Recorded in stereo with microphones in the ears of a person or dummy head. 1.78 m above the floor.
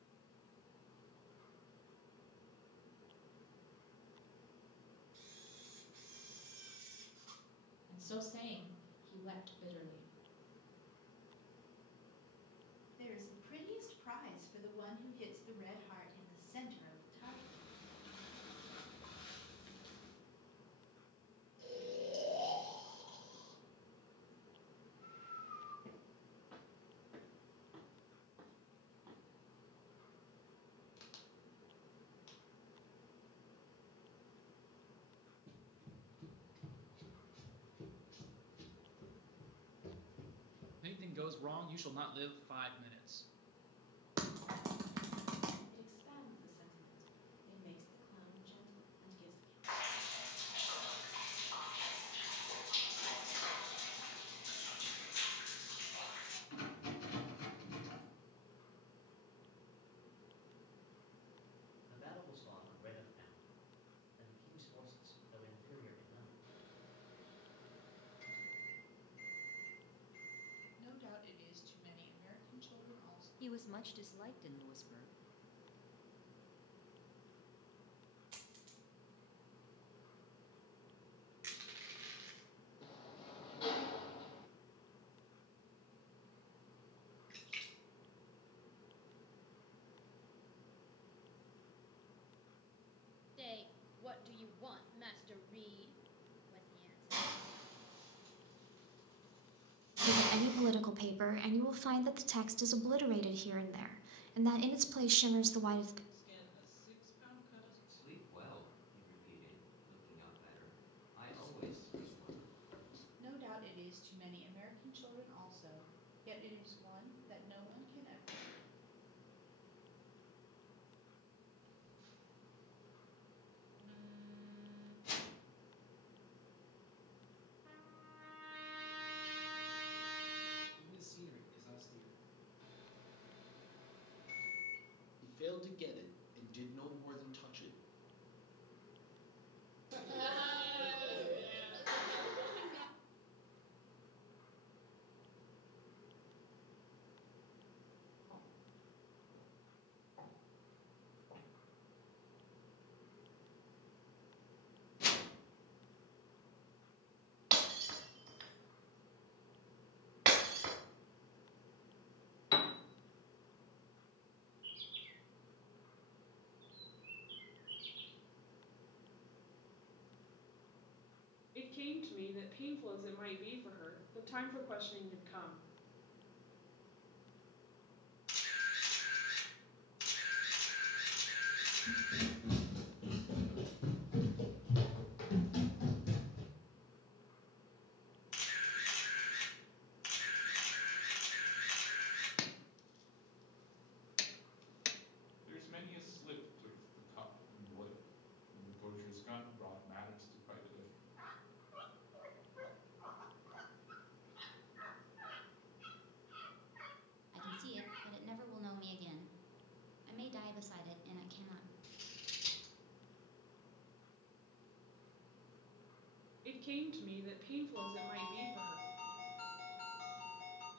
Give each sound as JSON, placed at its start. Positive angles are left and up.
{"t": 5.1, "sound": "a camera shutter", "side_deg": -40, "distance_m": 2.0}
{"t": 7.9, "sound": "a woman speaking", "side_deg": 70, "distance_m": 2.5}
{"t": 13.0, "sound": "a woman speaking", "side_deg": 45, "distance_m": 2.5}
{"t": 17.2, "sound": "breathing", "side_deg": 20, "distance_m": 0.7}
{"t": 21.6, "sound": "snoring", "side_deg": 50, "distance_m": 3.5}
{"t": 25.9, "sound": "footsteps", "side_deg": 10, "distance_m": 2.5}
{"t": 31.0, "sound": "a crack", "side_deg": 60, "distance_m": 1.7}
{"t": 35.5, "sound": "running footsteps", "side_deg": -15, "distance_m": 2.5}
{"t": 40.8, "sound": "a man speaking", "side_deg": -50, "distance_m": 0.9}
{"t": 44.2, "sound": "typing on a keyboard", "side_deg": -25, "distance_m": 0.6}
{"t": 45.7, "sound": "a woman speaking", "side_deg": 80, "distance_m": 3.0}
{"t": 49.6, "sound": "dripping", "side_deg": 55, "distance_m": 1.2}
{"t": 56.5, "sound": "a rattle", "side_deg": 50, "distance_m": 3.0}
{"t": 61.9, "sound": "a man speaking", "side_deg": 45, "distance_m": 3.5}
{"t": 66.4, "sound": "a microwave", "side_deg": 60, "distance_m": 4.0}
{"t": 70.8, "sound": "a woman speaking", "side_deg": 55, "distance_m": 1.7}
{"t": 73.4, "sound": "a woman speaking", "side_deg": 50, "distance_m": 0.6}
{"t": 78.3, "sound": "a dropped coin", "side_deg": -25, "distance_m": 1.3}
{"t": 81.4, "sound": "crushing", "side_deg": -15, "distance_m": 0.9}
{"t": 82.8, "sound": "a sliding door", "side_deg": 25, "distance_m": 0.7}
{"t": 87.3, "sound": "a splash", "side_deg": 0, "distance_m": 0.8}
{"t": 93.4, "sound": "a woman speaking", "side_deg": -5, "distance_m": 1.0}
{"t": 97.1, "sound": "a hiss", "side_deg": -20, "distance_m": 2.5}
{"t": 100.0, "sound": "a woman speaking", "side_deg": -70, "distance_m": 0.7}
{"t": 106.1, "sound": "a woman speaking", "side_deg": 70, "distance_m": 3.5}
{"t": 107.9, "sound": "a man speaking", "side_deg": 40, "distance_m": 3.5}
{"t": 111.3, "sound": "writing", "side_deg": 30, "distance_m": 1.5}
{"t": 113.2, "sound": "a woman speaking", "side_deg": -35, "distance_m": 0.9}
{"t": 118.3, "sound": "a gunshot", "side_deg": 55, "distance_m": 1.0}
{"t": 121.6, "sound": "a phone buzzing", "side_deg": -70, "distance_m": 2.0}
{"t": 125.0, "sound": "a whoosh", "side_deg": 65, "distance_m": 2.5}
{"t": 127.7, "sound": "a trumpet", "side_deg": -10, "distance_m": 1.7}
{"t": 130.8, "sound": "a man speaking", "side_deg": 70, "distance_m": 4.0}
{"t": 132.6, "sound": "a microwave", "side_deg": 55, "distance_m": 3.5}
{"t": 135.2, "sound": "a man speaking", "side_deg": 45, "distance_m": 1.6}
{"t": 139.9, "sound": "laughter", "side_deg": -45, "distance_m": 1.5}
{"t": 141.9, "sound": "a clap", "side_deg": 60, "distance_m": 4.5}
{"t": 148.3, "sound": "footsteps", "side_deg": 55, "distance_m": 3.0}
{"t": 155.0, "sound": "a whoosh", "side_deg": 55, "distance_m": 1.3}
{"t": 157.5, "sound": "breaking glass", "side_deg": -50, "distance_m": 2.5}
{"t": 162.5, "sound": "a piano", "side_deg": 20, "distance_m": 1.0}
{"t": 164.6, "sound": "a bird", "side_deg": -15, "distance_m": 0.8}
{"t": 171.6, "sound": "a woman speaking", "side_deg": 15, "distance_m": 1.4}
{"t": 178.3, "sound": "a camera shutter", "side_deg": 65, "distance_m": 3.5}
{"t": 181.9, "sound": "running footsteps", "side_deg": 10, "distance_m": 2.5}
{"t": 188.3, "sound": "a camera shutter", "side_deg": 40, "distance_m": 1.4}
{"t": 192.4, "sound": "chopping", "side_deg": 65, "distance_m": 0.6}
{"t": 195.5, "sound": "a man speaking", "side_deg": 40, "distance_m": 2.5}
{"t": 201.2, "sound": "a squeak", "side_deg": 10, "distance_m": 2.5}
{"t": 207.3, "sound": "a woman speaking", "side_deg": -70, "distance_m": 1.1}
{"t": 211.8, "sound": "scissors", "side_deg": 55, "distance_m": 4.0}
{"t": 216.4, "sound": "a woman speaking", "side_deg": -50, "distance_m": 1.0}
{"t": 217.8, "sound": "a ringtone", "side_deg": 40, "distance_m": 1.9}